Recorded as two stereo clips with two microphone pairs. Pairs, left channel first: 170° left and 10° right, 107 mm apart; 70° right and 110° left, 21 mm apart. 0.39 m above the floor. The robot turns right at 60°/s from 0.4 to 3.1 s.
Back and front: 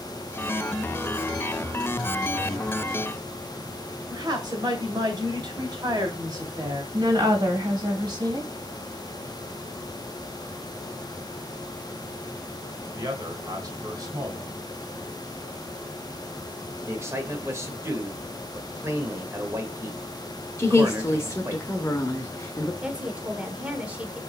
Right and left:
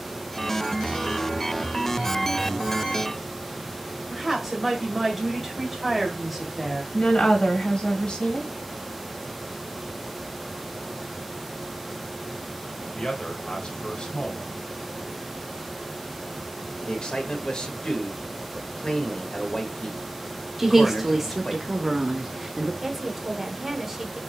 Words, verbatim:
Perhaps it might be my duty to retire from this affair. None other has ever seen it? The other asked for a small one. The excitement was subdued, but plainly at a white heat. She hastily slipped a cover on it. And Betsy had told Aunt Hannah she'd get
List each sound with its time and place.
4.1 s a woman speaking: 25° left, 1.9 m
6.9 s a woman speaking: 45° right, 2.5 m
12.9 s a man speaking: 50° right, 1.4 m
16.9 s a man speaking: 60° right, 1.2 m
20.6 s a woman speaking: straight behind, 0.9 m
22.8 s a woman speaking: 55° left, 0.9 m